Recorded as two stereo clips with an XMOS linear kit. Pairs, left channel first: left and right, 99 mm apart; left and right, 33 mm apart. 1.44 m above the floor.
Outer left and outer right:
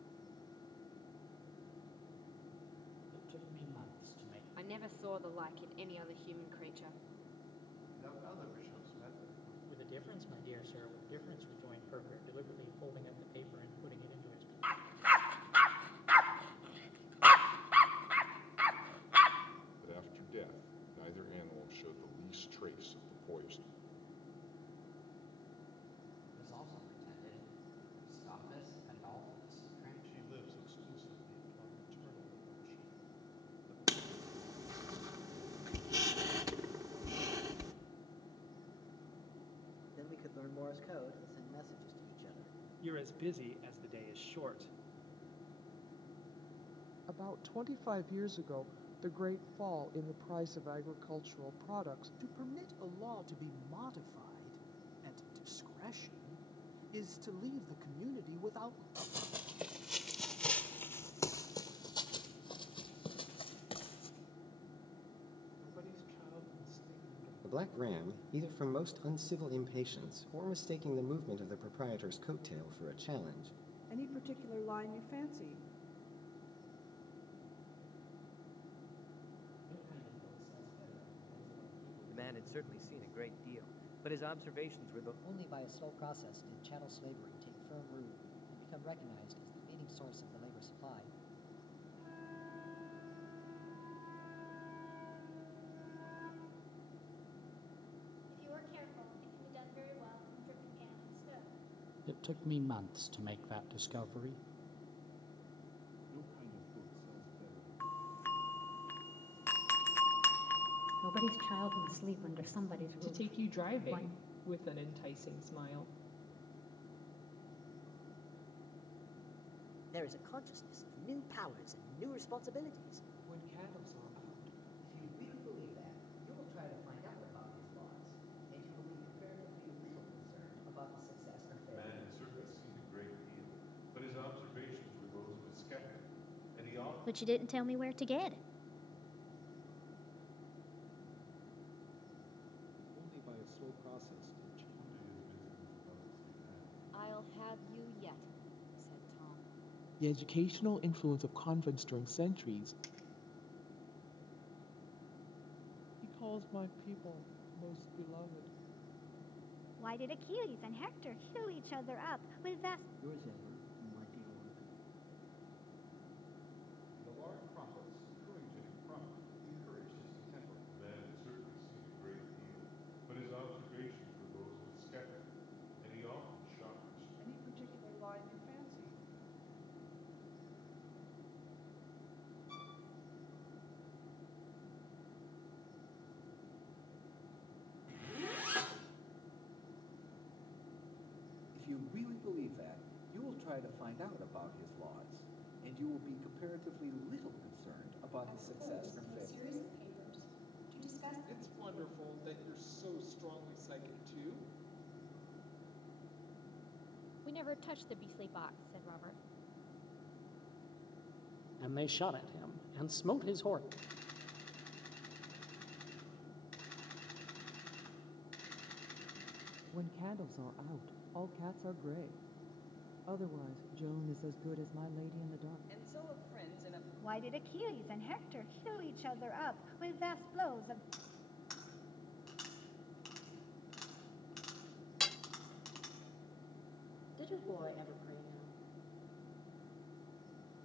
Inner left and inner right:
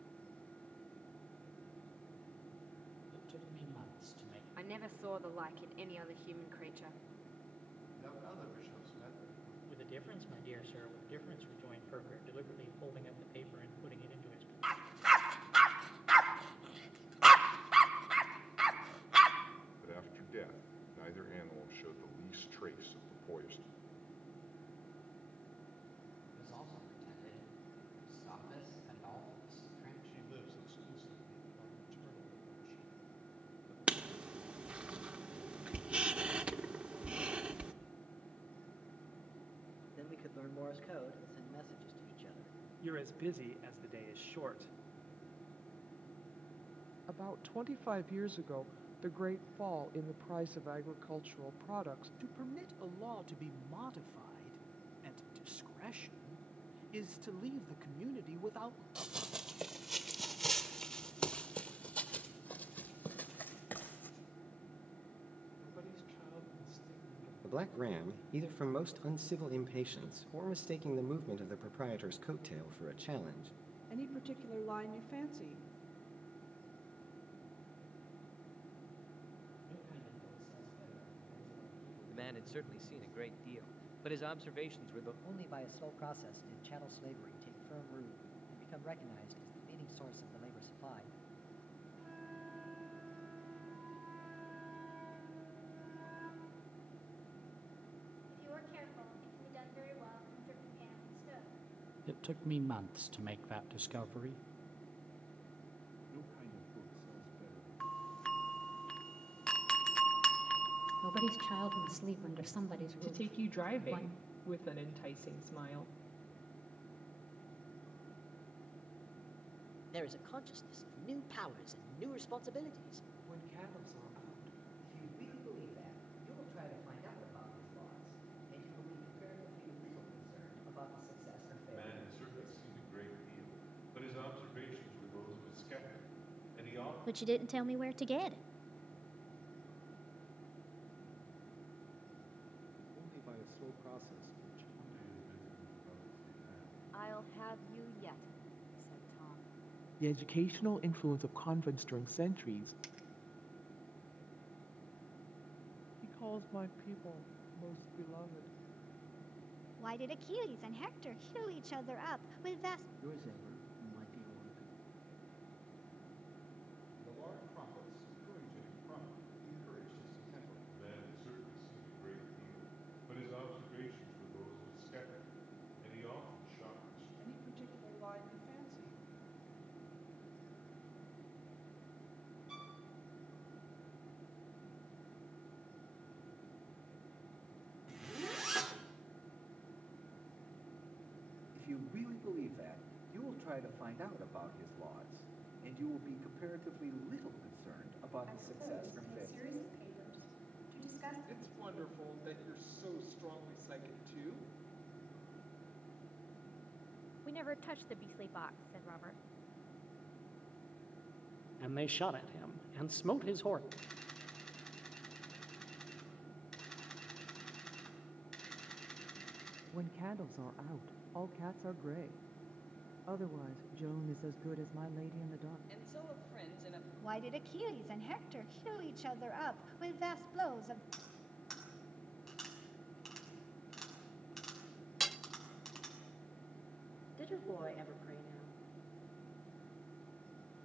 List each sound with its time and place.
3.1 s a man speaking: 25° right (ahead or behind), 6.5 m; by 4.5 s 20° right (ahead or behind), 7 m
4.6 s a woman speaking: 60° right (ahead or behind), 1.7 m
7.9 s a man speaking: 25° right (ahead or behind), 10 m
9.7 s a man speaking: 40° left (ahead or behind), 4 m
14.6 s a dog barking: 15° right (ahead or behind), 1.6 m
19.8 s a man speaking: 85° left, 2.5 m
26.3 s a man speaking: 25° left (ahead or behind), 8 m
30.0 s a man speaking: centre (ahead or behind), 8.5 m
33.9 s writing: 35° right (ahead or behind), 1.2 m
40.0 s a man speaking: 35° left (ahead or behind), 3 m
42.8 s a man speaking: 80° right, 1.3 m
47.1 s a woman speaking: 45° right (ahead or behind), 0.5 m
52.2 s a man speaking: 40° right (ahead or behind), 0.7 m
59.0 s running footsteps: 25° right (ahead or behind), 2 m; by 64.2 s 65° left (ahead or behind), 3.5 m
65.6 s a woman speaking: 30° right (ahead or behind), 6.5 m
67.4 s a man speaking: 45° right (ahead or behind), 1.3 m
73.9 s a woman speaking: 25° left (ahead or behind), 2.5 m
79.7 s a man speaking: 10° left (ahead or behind), 9 m
82.1 s a man speaking: 25° left (ahead or behind), 0.6 m
85.2 s a man speaking: 55° left (ahead or behind), 1.4 m
92.0 s a flute: 25° right (ahead or behind), 4 m
98.3 s a woman speaking: 70° right (ahead or behind), 6.5 m
102.1 s a man speaking: 50° right (ahead or behind), 0.8 m
106.1 s a man speaking: 65° right (ahead or behind), 2 m
107.8 s a doorbell: 25° left (ahead or behind), 0.8 m
111.0 s a woman speaking: 20° right (ahead or behind), 2.5 m
113.0 s a woman speaking: 80° left, 1.2 m
119.9 s a man speaking: 25° left (ahead or behind), 1.0 m
123.2 s a woman speaking: 70° right (ahead or behind), 5 m
124.8 s a man speaking: 40° right (ahead or behind), 8 m
131.7 s a man speaking: 20° left (ahead or behind), 8 m
137.1 s a woman speaking: 5° right (ahead or behind), 0.6 m
142.9 s a man speaking: 85° right, 2.0 m
144.8 s a man speaking: 90° right, 7 m
146.9 s a woman speaking: 75° left (ahead or behind), 1.2 m
150.0 s a woman speaking: 60° left (ahead or behind), 0.5 m
152.8 s a dropped coin: 30° right (ahead or behind), 1.6 m
156.0 s a woman speaking: 75° left (ahead or behind), 0.7 m
159.8 s a woman speaking: 15° left (ahead or behind), 0.5 m
163.0 s a man speaking: 75° right (ahead or behind), 2.0 m
167.0 s a man speaking: 15° right (ahead or behind), 6.5 m
170.7 s a man speaking: 10° right (ahead or behind), 8.5 m
177.2 s a woman speaking: 10° right (ahead or behind), 7.5 m
182.5 s a violin: 30° right (ahead or behind), 6.5 m
187.9 s a zipper: 15° right (ahead or behind), 2 m
191.6 s a man speaking: 75° right (ahead or behind), 3 m
198.3 s a woman speaking: 75° right (ahead or behind), 8.5 m
201.3 s a woman speaking: 85° right, 5 m
207.2 s a woman speaking: 60° left (ahead or behind), 0.6 m
211.6 s a man speaking: 45° left (ahead or behind), 1.0 m
213.7 s a camera shutter: 10° left (ahead or behind), 5 m
219.7 s a woman speaking: 60° right (ahead or behind), 0.6 m
225.7 s a man speaking: 20° left (ahead or behind), 4 m
227.0 s a woman speaking: 15° left (ahead or behind), 1.2 m
230.9 s cutlery clinking: 5° left (ahead or behind), 6 m
235.0 s hammering: 5° left (ahead or behind), 0.8 m
237.2 s a woman speaking: 45° left (ahead or behind), 4.5 m